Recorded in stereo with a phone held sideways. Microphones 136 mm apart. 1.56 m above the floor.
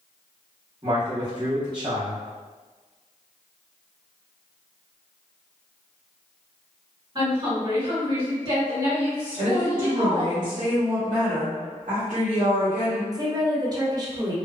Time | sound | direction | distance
0.8 | a man speaking | 35° right (ahead or behind) | 1.4 m
7.2 | a woman speaking | 40° right (ahead or behind) | 1.9 m
9.4 | a woman speaking | 70° right (ahead or behind) | 1.0 m
13.1 | a woman speaking | 30° right (ahead or behind) | 0.7 m